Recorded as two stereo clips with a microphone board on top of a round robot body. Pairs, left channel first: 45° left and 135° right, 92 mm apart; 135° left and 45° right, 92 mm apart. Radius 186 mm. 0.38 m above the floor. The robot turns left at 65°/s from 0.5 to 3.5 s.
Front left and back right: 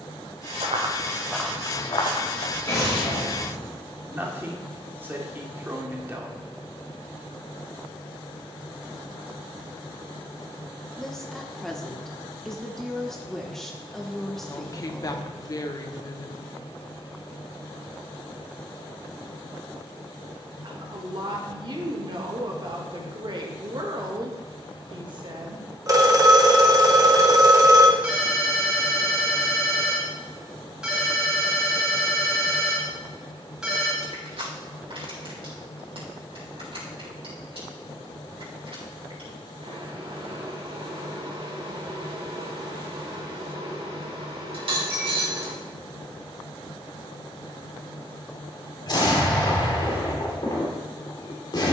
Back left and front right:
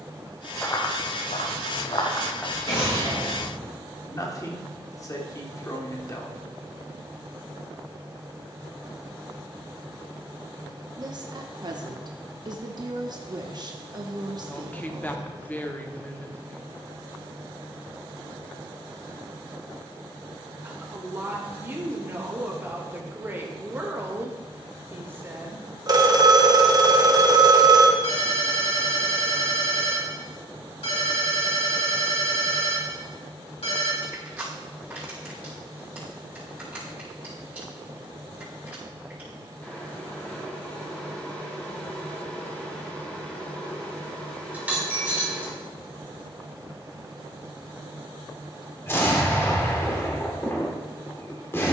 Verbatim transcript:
Nothing, said he, throwing it down. This, at present, is the dearest wish of your spirit. Came back very vividly. A lot you know about the great world, he said.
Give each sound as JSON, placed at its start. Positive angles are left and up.
{"t": 0.6, "sound": "running footsteps", "azimuth_deg": -155, "distance_m": 1.2}
{"t": 2.6, "sound": "an explosion", "azimuth_deg": 110, "distance_m": 3.5}
{"t": 4.1, "sound": "a man speaking", "azimuth_deg": 165, "distance_m": 1.9}
{"t": 11.0, "sound": "a woman speaking", "azimuth_deg": -40, "distance_m": 1.3}
{"t": 14.4, "sound": "a woman speaking", "azimuth_deg": 70, "distance_m": 1.2}
{"t": 20.6, "sound": "a woman speaking", "azimuth_deg": -110, "distance_m": 1.9}
{"t": 25.9, "sound": "a phone ringing", "azimuth_deg": -85, "distance_m": 1.6}
{"t": 28.0, "sound": "a ringtone", "azimuth_deg": 145, "distance_m": 3.0}
{"t": 34.0, "sound": "crushing", "azimuth_deg": -120, "distance_m": 4.5}
{"t": 39.6, "sound": "boiling", "azimuth_deg": -145, "distance_m": 3.5}
{"t": 44.5, "sound": "a dropped coin", "azimuth_deg": -120, "distance_m": 2.0}
{"t": 48.9, "sound": "an explosion", "azimuth_deg": 75, "distance_m": 2.5}